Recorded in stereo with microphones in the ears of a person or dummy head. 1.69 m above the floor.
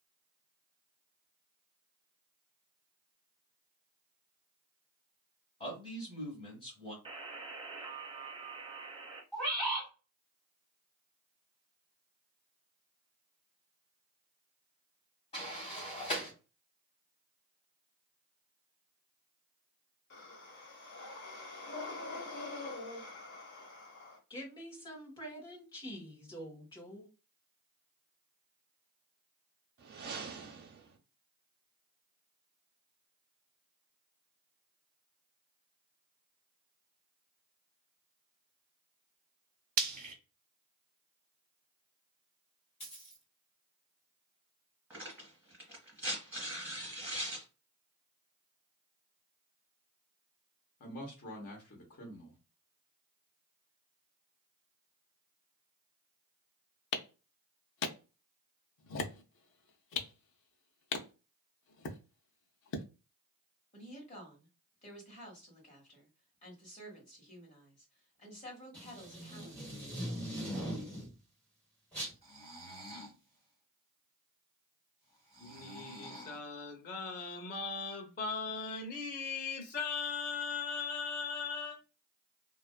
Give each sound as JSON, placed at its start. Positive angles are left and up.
{"t": 5.6, "sound": "a man speaking", "side_deg": 35, "distance_m": 1.6}
{"t": 7.0, "sound": "a buzzer", "side_deg": -25, "distance_m": 0.6}
{"t": 9.3, "sound": "a bird", "side_deg": 5, "distance_m": 1.5}
{"t": 15.3, "sound": "a sliding door", "side_deg": 40, "distance_m": 1.9}
{"t": 20.1, "sound": "breathing", "side_deg": 65, "distance_m": 1.0}
{"t": 24.3, "sound": "a woman speaking", "side_deg": 25, "distance_m": 1.1}
{"t": 29.8, "sound": "a whoosh", "side_deg": -50, "distance_m": 0.6}
{"t": 39.8, "sound": "frying", "side_deg": -45, "distance_m": 0.5}
{"t": 42.8, "sound": "a dropped coin", "side_deg": 40, "distance_m": 2.0}
{"t": 44.9, "sound": "tearing paper", "side_deg": -5, "distance_m": 1.6}
{"t": 50.8, "sound": "a man speaking", "side_deg": 55, "distance_m": 1.1}
{"t": 56.9, "sound": "a clap", "side_deg": 65, "distance_m": 0.5}
{"t": 63.7, "sound": "a woman speaking", "side_deg": 40, "distance_m": 1.4}
{"t": 68.7, "sound": "tape being pulled", "side_deg": 10, "distance_m": 1.6}
{"t": 72.2, "sound": "snoring", "side_deg": 35, "distance_m": 1.8}
{"t": 75.4, "sound": "singing", "side_deg": 50, "distance_m": 0.7}